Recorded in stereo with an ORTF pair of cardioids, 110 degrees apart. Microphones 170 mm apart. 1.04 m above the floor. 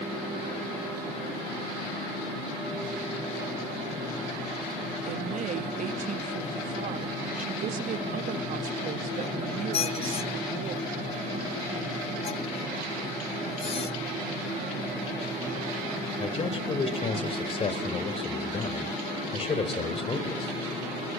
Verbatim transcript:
May eighteen fifty-five, she visited other hospitals that were near the Civil War. I judged Billy's chance of success from the looks of his gun. I should have said it was hopeless.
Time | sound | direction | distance
5.0 | a woman speaking | 50° right | 1.9 m
9.7 | a squeak | 35° left | 1.3 m
16.2 | a man speaking | 30° left | 4.5 m